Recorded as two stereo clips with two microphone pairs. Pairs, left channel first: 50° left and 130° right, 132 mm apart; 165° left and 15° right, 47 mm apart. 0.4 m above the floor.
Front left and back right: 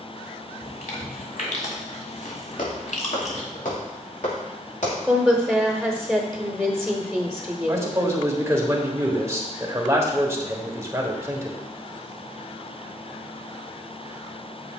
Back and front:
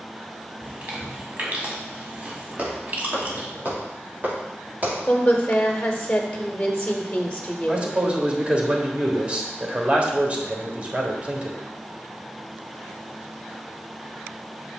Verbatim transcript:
Combeferre has said convincing things to I you. suppose it was because Wendy knew this, that her last words to him were these rather plaintive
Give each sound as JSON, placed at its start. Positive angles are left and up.
{"t": 0.6, "sound": "chewing", "azimuth_deg": 35, "distance_m": 1.7}
{"t": 2.6, "sound": "footsteps", "azimuth_deg": 40, "distance_m": 4.5}
{"t": 5.0, "sound": "a woman speaking", "azimuth_deg": 135, "distance_m": 0.9}
{"t": 7.7, "sound": "a man speaking", "azimuth_deg": -70, "distance_m": 1.4}